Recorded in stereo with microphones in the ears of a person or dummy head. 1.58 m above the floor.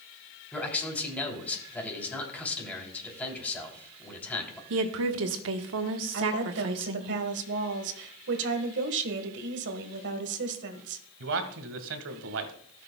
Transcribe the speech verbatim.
Your Excellency knows that it is not customary to defend yourself when attacked by... He had proved his faithfulness, sacrificing... I led them to the palace walls, which I negotiated easily without assistance. You walked into the center of the light.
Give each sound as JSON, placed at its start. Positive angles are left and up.
{"t": 0.5, "sound": "a man speaking", "side_deg": 10, "distance_m": 3.5}
{"t": 4.7, "sound": "a woman speaking", "side_deg": -65, "distance_m": 1.2}
{"t": 6.1, "sound": "a woman speaking", "side_deg": -70, "distance_m": 1.6}
{"t": 11.2, "sound": "a man speaking", "side_deg": -75, "distance_m": 1.6}